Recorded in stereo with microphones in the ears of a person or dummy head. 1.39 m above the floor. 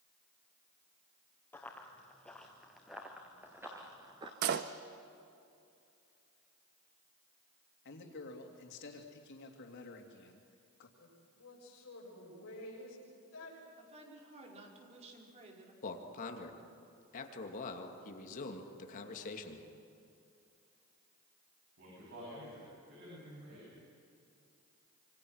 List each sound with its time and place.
1.5 s running footsteps: 10° left (ahead or behind), 2 m; by 4.3 s 15° right (ahead or behind), 1.4 m
4.4 s a door slam: 40° right (ahead or behind), 0.8 m
7.8 s a man speaking: 60° left (ahead or behind), 2.5 m
11.0 s a woman speaking: 80° left, 8 m
13.8 s a woman speaking: 35° right (ahead or behind), 4.5 m
15.8 s a man speaking: 50° left (ahead or behind), 2.5 m
21.8 s a man speaking: 60° right (ahead or behind), 9 m